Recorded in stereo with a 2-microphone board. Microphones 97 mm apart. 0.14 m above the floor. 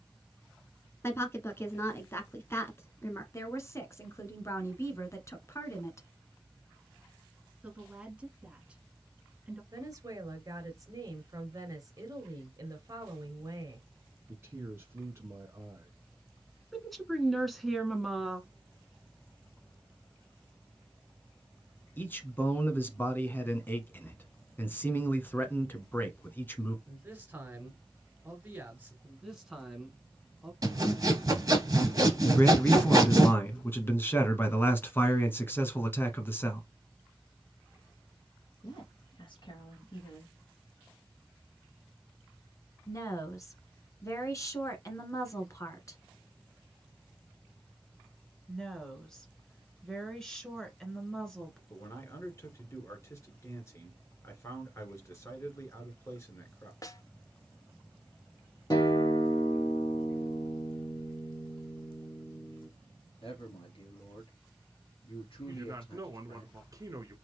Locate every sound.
1.0 s a woman speaking: 25° left (ahead or behind), 1.4 m
3.3 s a woman speaking: 30° left (ahead or behind), 1.3 m
7.6 s a woman speaking: 10° right (ahead or behind), 1.5 m
9.7 s a woman speaking: 35° right (ahead or behind), 2 m
14.3 s a man speaking: 30° right (ahead or behind), 1.3 m
16.7 s a woman speaking: centre (ahead or behind), 1.3 m
22.0 s a man speaking: 20° left (ahead or behind), 1.1 m
26.9 s a man speaking: 20° right (ahead or behind), 2.0 m
29.0 s a man speaking: 5° right (ahead or behind), 1.0 m
30.6 s sawing: 40° right (ahead or behind), 2.0 m
32.4 s a man speaking: 20° left (ahead or behind), 1.3 m
38.6 s a woman speaking: 55° left (ahead or behind), 3 m
42.9 s a woman speaking: 35° left (ahead or behind), 1.6 m
48.5 s a woman speaking: 5° left (ahead or behind), 1.5 m
51.7 s a man speaking: 30° left (ahead or behind), 2.5 m
56.8 s a snare drum: 35° left (ahead or behind), 0.6 m
58.7 s a guitar: 45° left (ahead or behind), 2.5 m
63.2 s a man speaking: 65° left (ahead or behind), 2 m
65.5 s a man speaking: 40° right (ahead or behind), 1.5 m